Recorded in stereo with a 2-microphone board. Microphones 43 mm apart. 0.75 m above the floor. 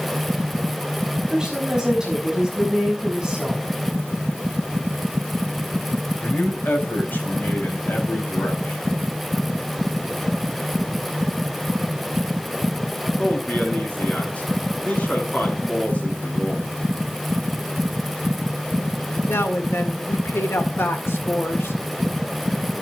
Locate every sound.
1.3 s a woman speaking: 15° right (ahead or behind), 6 m
6.2 s a man speaking: 50° left (ahead or behind), 4.5 m
13.2 s a man speaking: 30° left (ahead or behind), 6 m
19.3 s a woman speaking: 75° left (ahead or behind), 2 m